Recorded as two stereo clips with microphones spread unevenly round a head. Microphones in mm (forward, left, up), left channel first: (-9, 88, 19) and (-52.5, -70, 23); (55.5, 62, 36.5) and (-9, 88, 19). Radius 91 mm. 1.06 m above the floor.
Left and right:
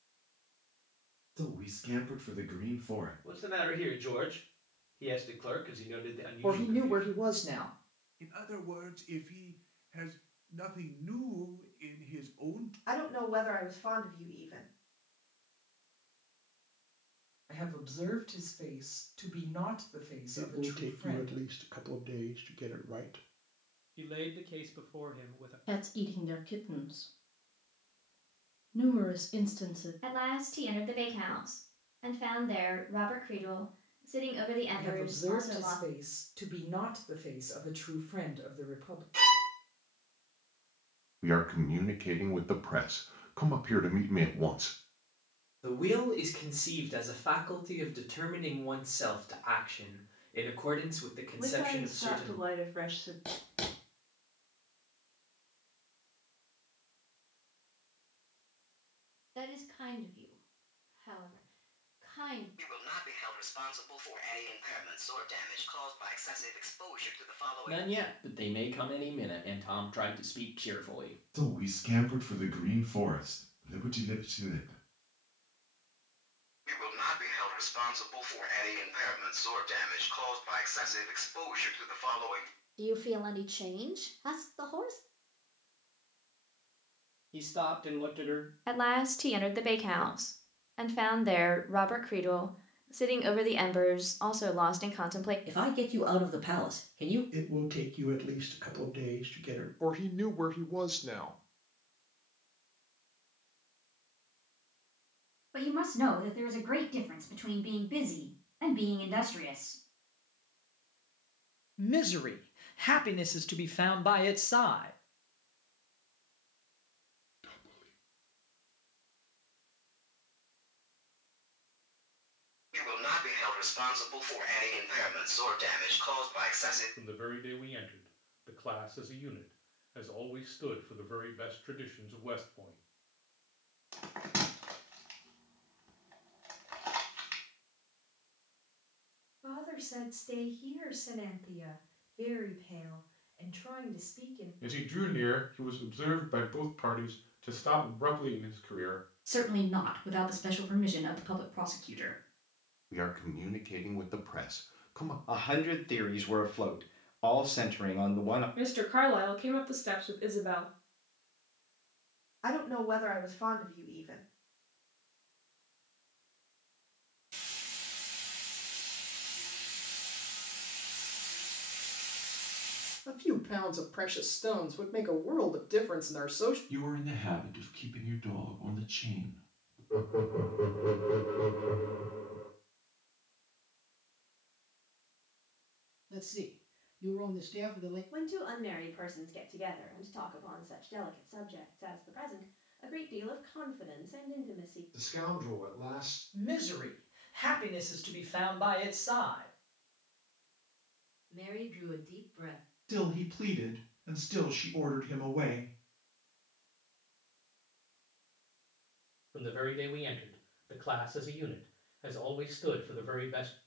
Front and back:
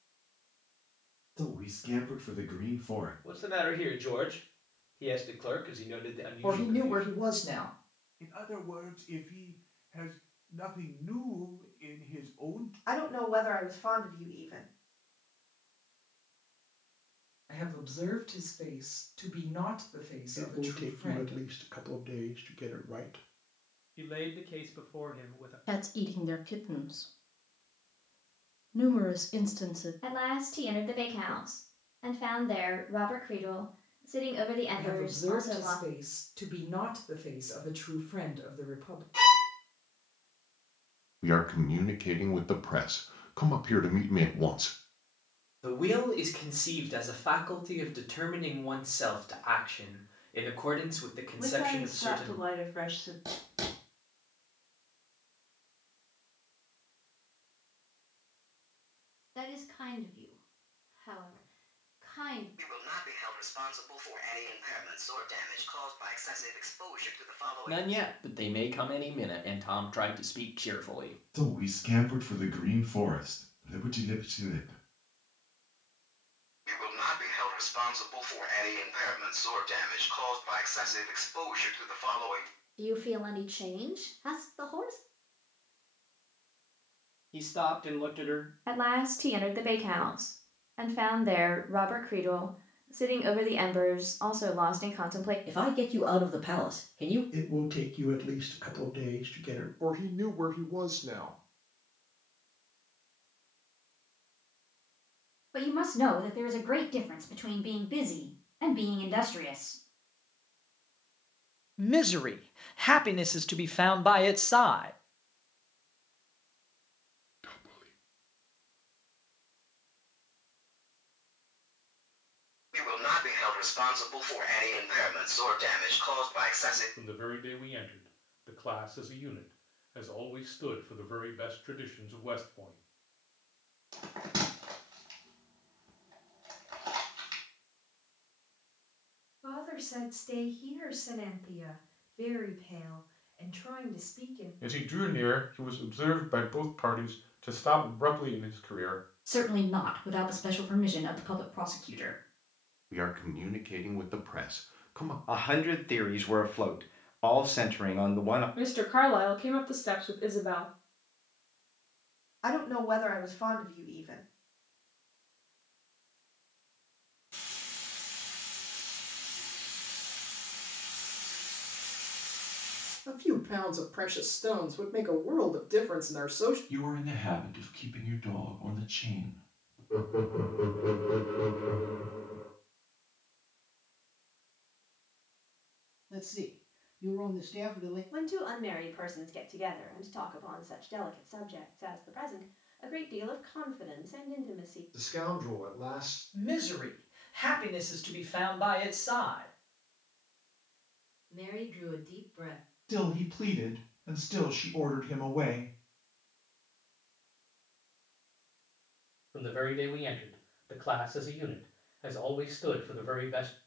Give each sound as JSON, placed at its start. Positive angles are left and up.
{"t": 1.4, "sound": "a man speaking", "azimuth_deg": -105, "distance_m": 0.9}
{"t": 3.2, "sound": "a man speaking", "azimuth_deg": 0, "distance_m": 2.0}
{"t": 6.4, "sound": "a woman speaking", "azimuth_deg": -20, "distance_m": 1.3}
{"t": 8.2, "sound": "a man speaking", "azimuth_deg": -100, "distance_m": 0.7}
{"t": 12.9, "sound": "a woman speaking", "azimuth_deg": 20, "distance_m": 1.9}
{"t": 17.5, "sound": "a woman speaking", "azimuth_deg": -15, "distance_m": 2.5}
{"t": 20.4, "sound": "a man speaking", "azimuth_deg": -135, "distance_m": 0.5}
{"t": 24.0, "sound": "a man speaking", "azimuth_deg": -80, "distance_m": 0.6}
{"t": 25.7, "sound": "a woman speaking", "azimuth_deg": 15, "distance_m": 0.8}
{"t": 30.0, "sound": "a woman speaking", "azimuth_deg": -60, "distance_m": 1.4}
{"t": 34.8, "sound": "a woman speaking", "azimuth_deg": -50, "distance_m": 1.8}
{"t": 39.1, "sound": "a violin", "azimuth_deg": -65, "distance_m": 1.2}
{"t": 41.2, "sound": "a man speaking", "azimuth_deg": -25, "distance_m": 0.5}
{"t": 45.6, "sound": "a man speaking", "azimuth_deg": 0, "distance_m": 1.8}
{"t": 51.4, "sound": "a woman speaking", "azimuth_deg": -40, "distance_m": 2.0}
{"t": 53.2, "sound": "writing", "azimuth_deg": 155, "distance_m": 0.8}
{"t": 59.4, "sound": "a woman speaking", "azimuth_deg": -45, "distance_m": 1.6}
{"t": 62.6, "sound": "a man speaking", "azimuth_deg": 135, "distance_m": 0.7}
{"t": 67.7, "sound": "a man speaking", "azimuth_deg": 10, "distance_m": 0.9}
{"t": 71.3, "sound": "a man speaking", "azimuth_deg": -45, "distance_m": 2.0}
{"t": 76.7, "sound": "a man speaking", "azimuth_deg": 5, "distance_m": 1.5}
{"t": 82.8, "sound": "a woman speaking", "azimuth_deg": -160, "distance_m": 0.7}
{"t": 87.3, "sound": "a man speaking", "azimuth_deg": -40, "distance_m": 1.3}
{"t": 88.7, "sound": "a woman speaking", "azimuth_deg": 165, "distance_m": 0.6}
{"t": 95.5, "sound": "a woman speaking", "azimuth_deg": -120, "distance_m": 1.2}
{"t": 97.3, "sound": "a man speaking", "azimuth_deg": -70, "distance_m": 1.3}
{"t": 99.8, "sound": "a woman speaking", "azimuth_deg": 165, "distance_m": 0.6}
{"t": 105.5, "sound": "a woman speaking", "azimuth_deg": -25, "distance_m": 1.9}
{"t": 111.8, "sound": "a man speaking", "azimuth_deg": 70, "distance_m": 0.5}
{"t": 117.4, "sound": "whispering", "azimuth_deg": 60, "distance_m": 0.7}
{"t": 122.7, "sound": "a man speaking", "azimuth_deg": -65, "distance_m": 1.0}
{"t": 127.0, "sound": "a man speaking", "azimuth_deg": -10, "distance_m": 1.3}
{"t": 133.9, "sound": "a bell", "azimuth_deg": 180, "distance_m": 0.9}
{"t": 139.4, "sound": "a woman speaking", "azimuth_deg": -25, "distance_m": 2.5}
{"t": 144.6, "sound": "a man speaking", "azimuth_deg": 30, "distance_m": 1.2}
{"t": 149.3, "sound": "a woman speaking", "azimuth_deg": -60, "distance_m": 1.4}
{"t": 152.9, "sound": "a man speaking", "azimuth_deg": 125, "distance_m": 0.8}
{"t": 155.3, "sound": "a man speaking", "azimuth_deg": 40, "distance_m": 0.8}
{"t": 158.6, "sound": "a woman speaking", "azimuth_deg": -60, "distance_m": 1.1}
{"t": 162.4, "sound": "a woman speaking", "azimuth_deg": 0, "distance_m": 1.1}
{"t": 167.3, "sound": "frying", "azimuth_deg": -90, "distance_m": 0.9}
{"t": 173.1, "sound": "a woman speaking", "azimuth_deg": 150, "distance_m": 0.8}
{"t": 176.7, "sound": "a man speaking", "azimuth_deg": -40, "distance_m": 2.0}
{"t": 179.9, "sound": "laughter", "azimuth_deg": -5, "distance_m": 2.0}
{"t": 186.1, "sound": "a man speaking", "azimuth_deg": -105, "distance_m": 1.7}
{"t": 188.1, "sound": "a woman speaking", "azimuth_deg": 5, "distance_m": 1.3}
{"t": 194.9, "sound": "a man speaking", "azimuth_deg": -25, "distance_m": 2.0}
{"t": 196.3, "sound": "a man speaking", "azimuth_deg": -25, "distance_m": 2.5}
{"t": 201.3, "sound": "a woman speaking", "azimuth_deg": -20, "distance_m": 2.5}
{"t": 202.9, "sound": "a man speaking", "azimuth_deg": -65, "distance_m": 1.2}
{"t": 209.3, "sound": "a man speaking", "azimuth_deg": 5, "distance_m": 1.8}